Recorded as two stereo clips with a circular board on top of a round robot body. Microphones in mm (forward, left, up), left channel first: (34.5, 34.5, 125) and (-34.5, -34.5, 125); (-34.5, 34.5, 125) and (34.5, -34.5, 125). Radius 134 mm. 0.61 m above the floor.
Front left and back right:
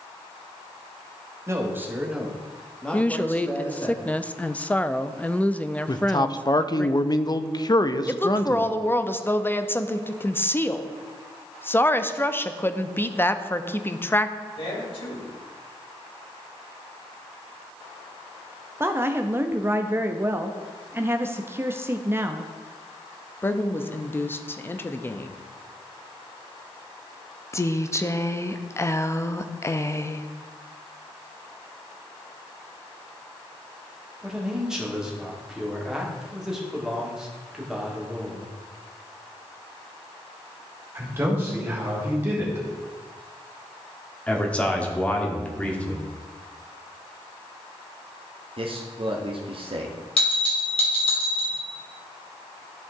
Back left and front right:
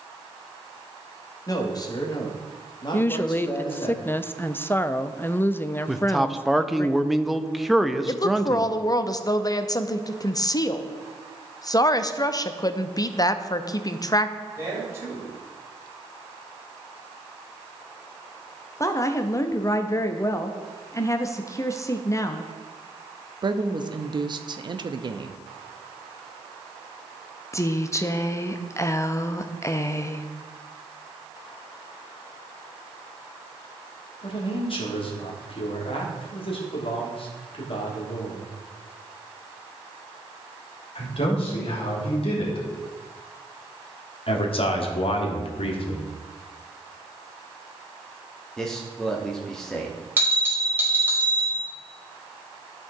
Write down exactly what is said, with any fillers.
Usually, it's sickness and sorrow and losing their With tops friends that barking, bring. were mingled curious It looked for all the gruntings. world as though they had something to conceal. Zarathustra couldn't beat that for keeping track. There too. But I have learned to ride very well and have a secure seat now. Bergman was induced to enter the game. D J L A. But an angel is not pure, and for this belongs to God alone. I don't see how he did it. Everett's eyes widened briefly. This will at least be safe.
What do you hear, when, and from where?
1.5 s a man speaking: 170° left, 1.6 m; by 3.9 s 100° left, 1.9 m
2.9 s a woman speaking: 100° left, 0.5 m
5.9 s a man speaking: 45° left, 0.6 m
8.1 s a woman speaking: 105° left, 0.7 m
14.6 s a man speaking: 15° left, 4 m
18.8 s a woman speaking: 175° left, 0.7 m
23.4 s a woman speaking: 20° right, 0.8 m
27.5 s a woman speaking: 90° left, 0.7 m
34.2 s a man speaking: 140° left, 2.5 m
41.0 s a man speaking: 160° left, 3 m
44.3 s a man speaking: 120° left, 1.5 m
48.6 s a man speaking: 140° right, 1.2 m
50.2 s a bell: 25° left, 3.5 m